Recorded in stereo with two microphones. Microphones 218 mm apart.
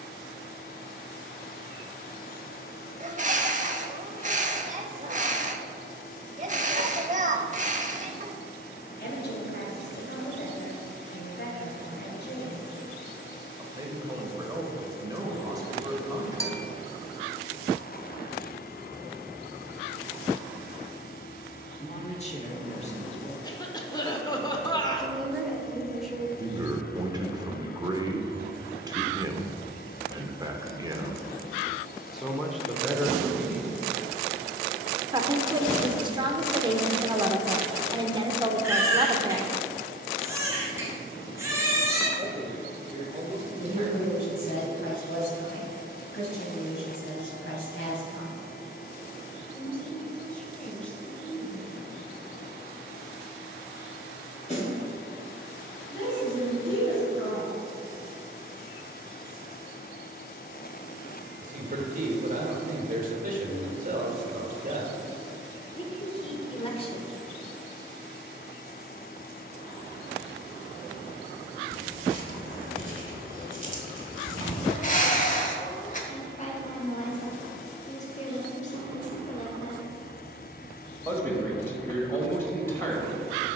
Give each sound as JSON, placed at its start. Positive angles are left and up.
{"t": 3.0, "sound": "a bird", "side_deg": -35, "distance_m": 0.6}
{"t": 9.0, "sound": "a woman speaking", "side_deg": 50, "distance_m": 1.9}
{"t": 13.6, "sound": "a man speaking", "side_deg": -15, "distance_m": 1.6}
{"t": 16.4, "sound": "a bell", "side_deg": 15, "distance_m": 0.5}
{"t": 21.8, "sound": "a man speaking", "side_deg": 30, "distance_m": 1.3}
{"t": 23.4, "sound": "a cough", "side_deg": 20, "distance_m": 0.9}
{"t": 25.0, "sound": "a woman speaking", "side_deg": 0, "distance_m": 1.3}
{"t": 26.4, "sound": "a man speaking", "side_deg": -20, "distance_m": 0.8}
{"t": 32.1, "sound": "a man speaking", "side_deg": 0, "distance_m": 0.9}
{"t": 35.1, "sound": "a woman speaking", "side_deg": -20, "distance_m": 0.7}
{"t": 38.6, "sound": "a baby crying", "side_deg": -15, "distance_m": 2.0}
{"t": 42.2, "sound": "a man speaking", "side_deg": -30, "distance_m": 1.6}
{"t": 43.6, "sound": "a woman speaking", "side_deg": 60, "distance_m": 2.0}
{"t": 49.5, "sound": "a woman speaking", "side_deg": 5, "distance_m": 1.8}
{"t": 54.5, "sound": "a snare drum", "side_deg": 35, "distance_m": 3.0}
{"t": 55.9, "sound": "a woman speaking", "side_deg": 55, "distance_m": 3.0}
{"t": 61.4, "sound": "a man speaking", "side_deg": -40, "distance_m": 1.5}
{"t": 65.8, "sound": "a woman speaking", "side_deg": 25, "distance_m": 1.4}
{"t": 71.7, "sound": "tearing paper", "side_deg": -35, "distance_m": 1.7}
{"t": 74.6, "sound": "a bird", "side_deg": 35, "distance_m": 1.1}
{"t": 76.1, "sound": "a woman speaking", "side_deg": 35, "distance_m": 1.2}
{"t": 81.0, "sound": "a man speaking", "side_deg": 10, "distance_m": 1.5}